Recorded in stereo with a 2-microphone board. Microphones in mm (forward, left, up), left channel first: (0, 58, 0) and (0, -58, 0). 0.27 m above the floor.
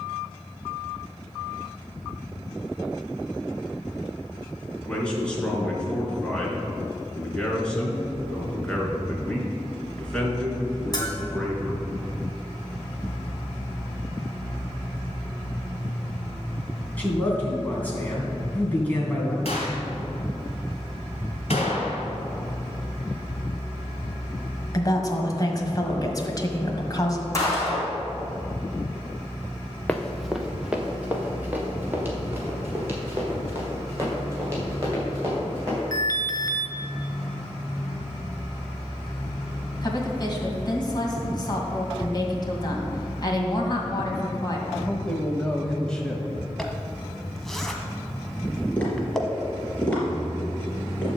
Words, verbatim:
Place was strongly fortified. The garrison, though comparatively weak, defended with great bravery. She loved you, Buckstan. You began by living. And that's all the thanks a fellow gets for taking up a cause. Cover the fish with thin slices of salt pork and bake until done, adding more hot water if required. I hope they will know it'll ship.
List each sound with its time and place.
4.8 s a man speaking: 10° left (ahead or behind), 3 m
10.9 s a bell: 35° left (ahead or behind), 2.5 m
17.0 s a man speaking: 15° left (ahead or behind), 3 m
19.4 s a gunshot: 60° left (ahead or behind), 3 m
24.7 s a woman speaking: 30° left (ahead or behind), 1.4 m
27.3 s a gunshot: 25° left (ahead or behind), 3 m
29.9 s running footsteps: 10° left (ahead or behind), 1.1 m; by 35.8 s 25° right (ahead or behind), 7.5 m
35.9 s an alarm: 30° left (ahead or behind), 1.0 m
39.8 s a woman speaking: 35° left (ahead or behind), 2 m
44.7 s a man speaking: 5° left (ahead or behind), 1.0 m
46.6 s a zipper: 5° left (ahead or behind), 1.1 m
48.8 s tapping: 15° left (ahead or behind), 3.5 m